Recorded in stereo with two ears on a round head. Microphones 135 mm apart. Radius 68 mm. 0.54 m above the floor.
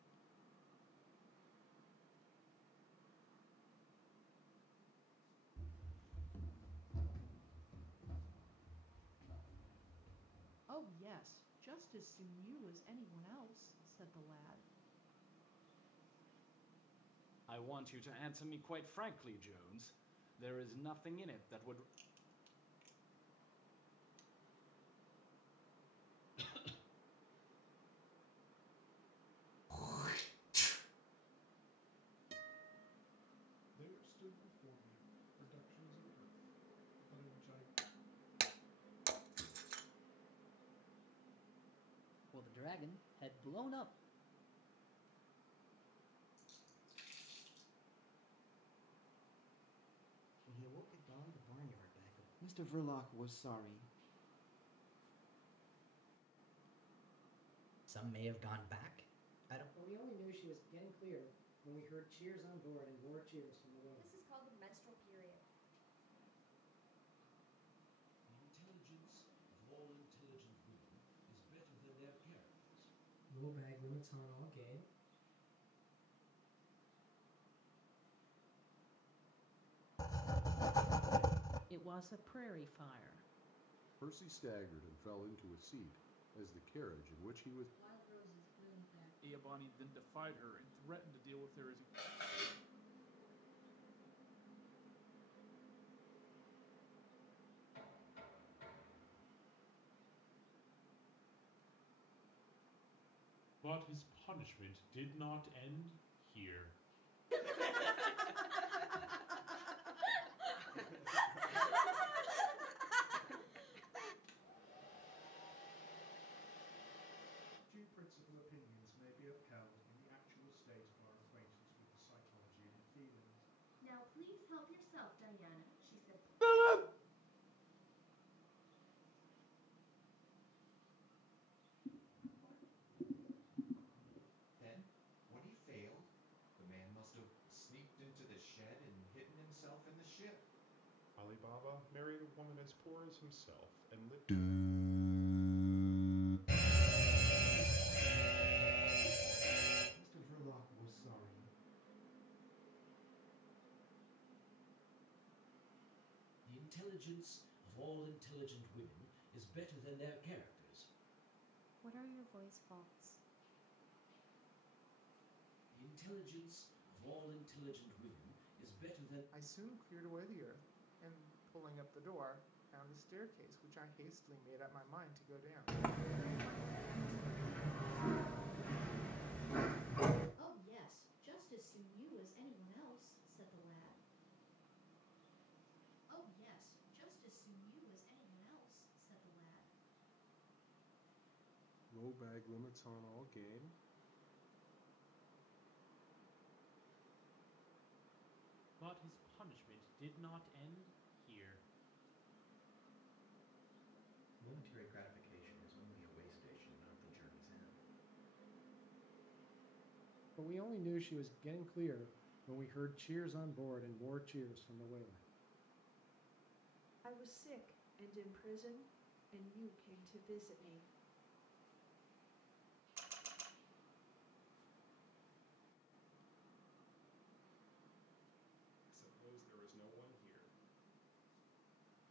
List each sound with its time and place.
5.6 s running footsteps: 20° right (ahead or behind), 0.5 m; by 10.5 s 40° left (ahead or behind), 3.5 m
10.7 s a woman speaking: 15° right (ahead or behind), 0.7 m
17.5 s a man speaking: 10° left (ahead or behind), 1.0 m
21.9 s a crack: 15° right (ahead or behind), 1.2 m
26.4 s a cough: 50° left (ahead or behind), 2 m
29.7 s throat clearing: 25° left (ahead or behind), 2.5 m
32.3 s a guitar: 40° right (ahead or behind), 1.1 m
33.8 s a man speaking: 60° left (ahead or behind), 3 m
37.8 s breaking glass: 65° right (ahead or behind), 0.7 m
42.3 s a man speaking: 30° left (ahead or behind), 0.7 m
46.4 s a splash: 45° left (ahead or behind), 3 m
50.5 s a man speaking: 55° left (ahead or behind), 1.8 m
52.4 s a man speaking: 35° left (ahead or behind), 0.9 m
57.9 s a man speaking: 45° right (ahead or behind), 1.4 m
59.8 s a man speaking: 65° left (ahead or behind), 4.5 m
64.0 s a woman speaking: 35° right (ahead or behind), 1.4 m
68.3 s a man speaking: 45° left (ahead or behind), 4.5 m
73.3 s a man speaking: 75° left (ahead or behind), 5 m
80.0 s writing: 25° left (ahead or behind), 0.6 m
81.7 s a woman speaking: 5° left (ahead or behind), 0.7 m
84.0 s a man speaking: 20° left (ahead or behind), 0.7 m
87.8 s a woman speaking: 55° left (ahead or behind), 5.5 m
89.2 s a man speaking: 25° right (ahead or behind), 0.8 m
91.9 s dishes clattering: 75° left (ahead or behind), 2 m
97.7 s knocking: 60° left (ahead or behind), 5 m
103.6 s a man speaking: 40° left (ahead or behind), 1.6 m
107.3 s laughter: centre (ahead or behind), 0.8 m
114.2 s a hair dryer: 50° left (ahead or behind), 1.2 m
117.7 s a man speaking: 75° left (ahead or behind), 4 m
123.8 s a woman speaking: 70° left (ahead or behind), 4 m
126.4 s a shout: 10° right (ahead or behind), 0.8 m
131.8 s boiling: 35° left (ahead or behind), 1.3 m
134.6 s a man speaking: 70° left (ahead or behind), 3 m
141.2 s a man speaking: 40° right (ahead or behind), 1.2 m
144.3 s singing: 40° left (ahead or behind), 0.7 m
146.5 s a fire alarm: 65° left (ahead or behind), 4.5 m
149.9 s a man speaking: 60° left (ahead or behind), 6 m
156.5 s a man speaking: 50° left (ahead or behind), 4.5 m
161.8 s a woman speaking: 15° right (ahead or behind), 0.6 m
165.7 s a man speaking: 75° left (ahead or behind), 6 m
169.3 s a man speaking: 20° right (ahead or behind), 1.1 m
175.7 s a sliding door: 10° left (ahead or behind), 1.1 m
180.4 s a woman speaking: 55° left (ahead or behind), 1.4 m
186.1 s a woman speaking: 75° left (ahead or behind), 5 m
191.9 s a man speaking: 20° left (ahead or behind), 0.6 m
198.8 s a man speaking: centre (ahead or behind), 0.8 m
204.4 s a man speaking: 75° left (ahead or behind), 3.5 m
210.4 s a man speaking: 5° left (ahead or behind), 0.7 m
217.0 s a woman speaking: 5° right (ahead or behind), 1.6 m
223.0 s a camera shutter: 20° right (ahead or behind), 1.8 m
228.9 s a man speaking: 75° left (ahead or behind), 3.5 m